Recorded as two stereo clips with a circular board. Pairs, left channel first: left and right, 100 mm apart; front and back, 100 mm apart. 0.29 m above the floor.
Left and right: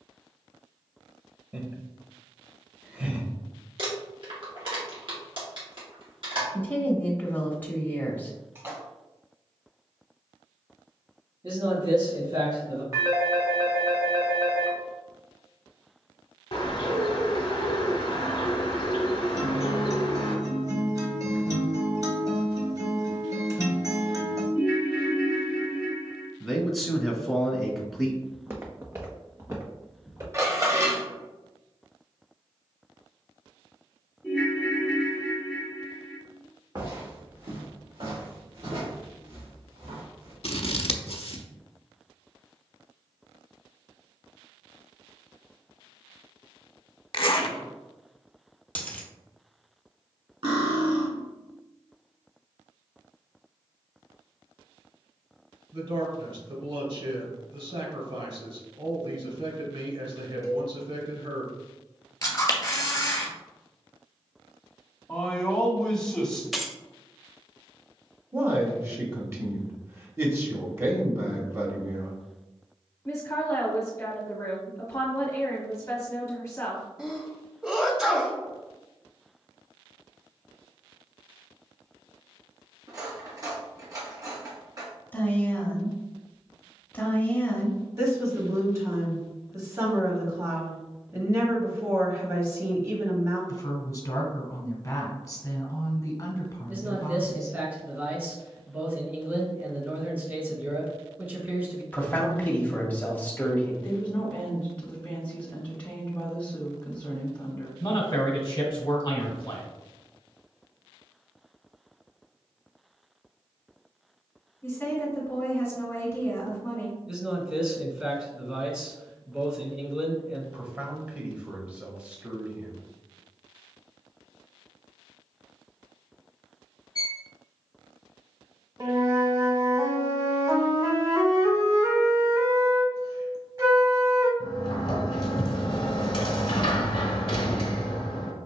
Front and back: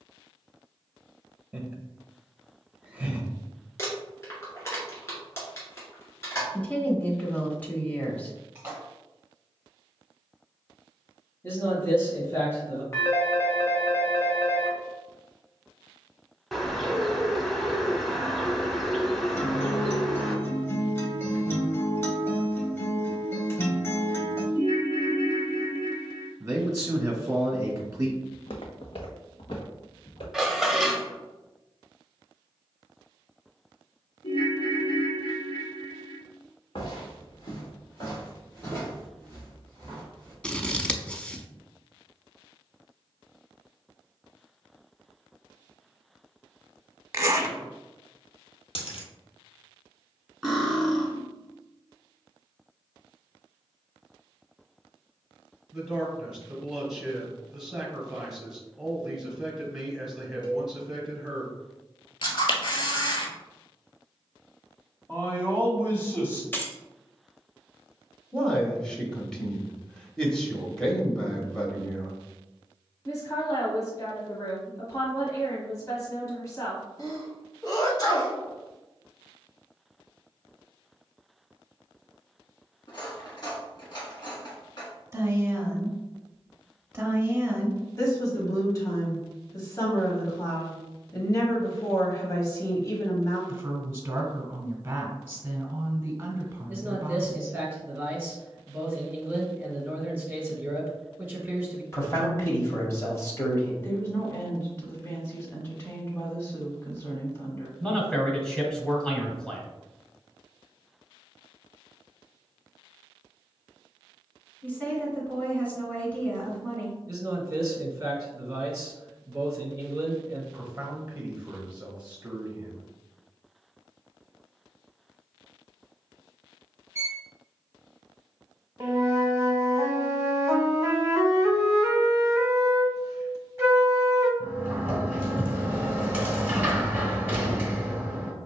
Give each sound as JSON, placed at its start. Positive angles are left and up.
{"t": 1.5, "sound": "laughter", "azimuth_deg": -135, "distance_m": 0.9}
{"t": 3.8, "sound": "crumpling", "azimuth_deg": -60, "distance_m": 1.9}
{"t": 6.5, "sound": "a woman speaking", "azimuth_deg": 50, "distance_m": 1.0}
{"t": 8.6, "sound": "a splash", "azimuth_deg": -130, "distance_m": 1.3}
{"t": 11.4, "sound": "a man speaking", "azimuth_deg": -60, "distance_m": 2.0}
{"t": 12.9, "sound": "a phone ringing", "azimuth_deg": -45, "distance_m": 1.2}
{"t": 16.5, "sound": "a bird", "azimuth_deg": 90, "distance_m": 0.8}
{"t": 19.4, "sound": "a guitar", "azimuth_deg": -55, "distance_m": 1.0}
{"t": 24.6, "sound": "a ringtone", "azimuth_deg": -10, "distance_m": 1.3}
{"t": 26.4, "sound": "a man speaking", "azimuth_deg": 180, "distance_m": 1.0}
{"t": 28.3, "sound": "footsteps", "azimuth_deg": -20, "distance_m": 0.6}
{"t": 30.3, "sound": "dishes clattering", "azimuth_deg": -100, "distance_m": 0.7}
{"t": 34.2, "sound": "a ringtone", "azimuth_deg": 5, "distance_m": 1.8}
{"t": 36.8, "sound": "footsteps", "azimuth_deg": -35, "distance_m": 1.9}
{"t": 40.4, "sound": "scissors", "azimuth_deg": 80, "distance_m": 0.5}
{"t": 47.1, "sound": "a zipper", "azimuth_deg": 120, "distance_m": 0.6}
{"t": 48.8, "sound": "a dropped coin", "azimuth_deg": 15, "distance_m": 1.1}
{"t": 50.4, "sound": "cutlery clinking", "azimuth_deg": -95, "distance_m": 1.8}
{"t": 55.7, "sound": "a man speaking", "azimuth_deg": -100, "distance_m": 1.5}
{"t": 60.4, "sound": "a cowbell", "azimuth_deg": 35, "distance_m": 1.2}
{"t": 62.2, "sound": "a camera shutter", "azimuth_deg": 35, "distance_m": 1.1}
{"t": 65.1, "sound": "a man speaking", "azimuth_deg": 15, "distance_m": 1.4}
{"t": 66.5, "sound": "keys jangling", "azimuth_deg": 0, "distance_m": 0.6}
{"t": 68.3, "sound": "a man speaking", "azimuth_deg": -75, "distance_m": 1.0}
{"t": 73.0, "sound": "a woman speaking", "azimuth_deg": 40, "distance_m": 1.4}
{"t": 77.0, "sound": "a sneeze", "azimuth_deg": -10, "distance_m": 1.3}
{"t": 82.9, "sound": "cutlery clinking", "azimuth_deg": -40, "distance_m": 1.7}
{"t": 85.1, "sound": "a woman speaking", "azimuth_deg": 145, "distance_m": 1.0}
{"t": 88.0, "sound": "a woman speaking", "azimuth_deg": -40, "distance_m": 1.4}
{"t": 93.5, "sound": "a woman speaking", "azimuth_deg": 120, "distance_m": 1.2}
{"t": 96.7, "sound": "a man speaking", "azimuth_deg": -135, "distance_m": 1.5}
{"t": 101.9, "sound": "a man speaking", "azimuth_deg": 30, "distance_m": 1.5}
{"t": 103.8, "sound": "a woman speaking", "azimuth_deg": 30, "distance_m": 1.2}
{"t": 107.8, "sound": "a man speaking", "azimuth_deg": 80, "distance_m": 1.2}
{"t": 114.6, "sound": "a woman speaking", "azimuth_deg": 55, "distance_m": 1.7}
{"t": 117.1, "sound": "a man speaking", "azimuth_deg": -160, "distance_m": 1.2}
{"t": 120.5, "sound": "a man speaking", "azimuth_deg": -120, "distance_m": 1.1}
{"t": 127.0, "sound": "a violin", "azimuth_deg": -120, "distance_m": 0.5}
{"t": 128.8, "sound": "a flute", "azimuth_deg": -130, "distance_m": 1.0}
{"t": 134.4, "sound": "a sliding door", "azimuth_deg": 110, "distance_m": 0.9}